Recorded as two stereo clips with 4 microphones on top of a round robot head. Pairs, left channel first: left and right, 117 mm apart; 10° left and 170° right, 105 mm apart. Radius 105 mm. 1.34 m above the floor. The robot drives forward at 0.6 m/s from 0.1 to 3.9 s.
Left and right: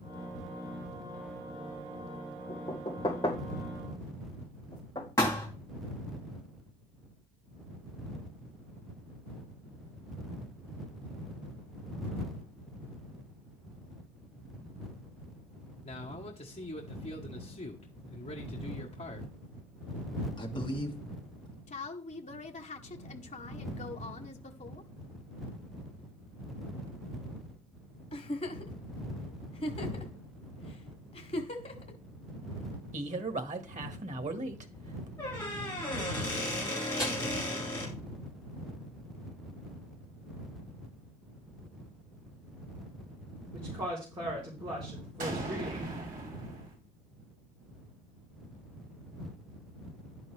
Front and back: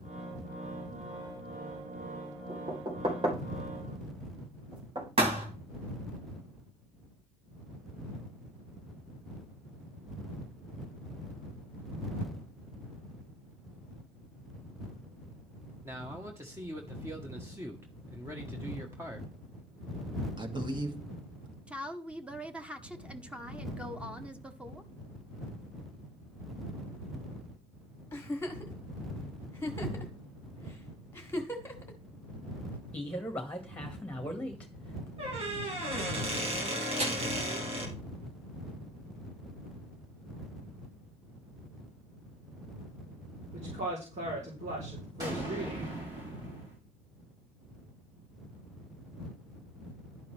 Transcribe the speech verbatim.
Now, I want to see you at the field in a suit and ready to do your part. I believe... Shall we bury the hatchet and try and go on as before? He had arrived half an hour late. Which caused Clara to blush at the first reading.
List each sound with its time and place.
2.5 s knocking: 145° left, 3.5 m; by 5.1 s 155° left, 4 m
5.2 s a thud: 165° left, 3 m
15.8 s a man speaking: 125° left, 1.4 m
20.4 s a man speaking: 145° left, 2 m
21.7 s a woman speaking: 110° left, 1.1 m
28.1 s a giggle: 70° left, 1.1 m
32.9 s a man speaking: 70° right, 1.8 m
35.2 s a squeak: 165° left, 4 m
37.0 s tearing paper: 175° right, 7 m
43.5 s a woman speaking: 145° right, 3.5 m
45.2 s an explosion: 105° right, 4 m